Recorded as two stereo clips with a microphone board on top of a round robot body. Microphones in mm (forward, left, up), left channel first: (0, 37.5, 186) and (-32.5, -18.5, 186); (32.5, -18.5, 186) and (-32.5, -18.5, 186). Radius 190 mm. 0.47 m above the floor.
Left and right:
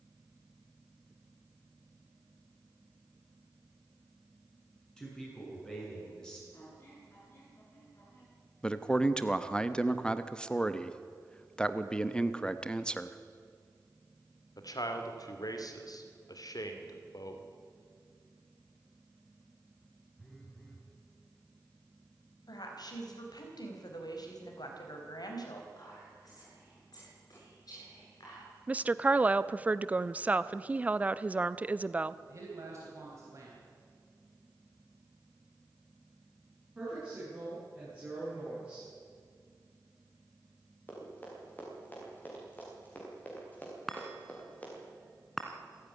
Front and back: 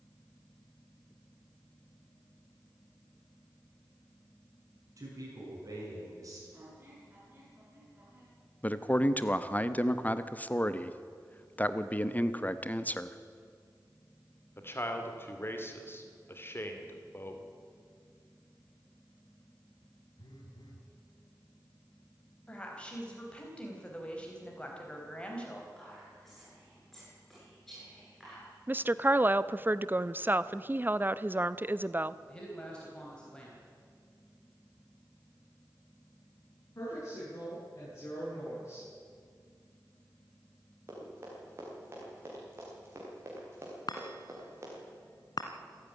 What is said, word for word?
Two people bathing in the sea. But according to a high democratic authority, that would be an incorrect answer. A child of two races, ashamed of both. Perhaps she's repenting for the way she's neglected her grandchildren. Are listening to D J Al. Mister Carlyle preferred to go himself, and he held out his arm to Isabel. Hit it last upon this lamp. Perfect signal and zero noise.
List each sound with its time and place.
5.0 s a man speaking: 140° left, 7.5 m
6.5 s a squeak: 115° left, 6.5 m
8.6 s a man speaking: 5° left, 1.1 m
14.6 s a man speaking: 50° left, 2.5 m
20.2 s a phone buzzing: 20° right, 4 m
22.5 s a woman speaking: 75° left, 4 m
25.8 s whispering: 85° left, 10 m
28.7 s a woman speaking: 165° right, 0.8 m
32.3 s a man speaking: 75° right, 3.5 m
36.8 s a woman speaking: 50° right, 8.5 m
40.9 s running footsteps: 125° left, 7.5 m; by 44.9 s 130° left, 5.5 m
43.9 s a chime: 25° right, 1.2 m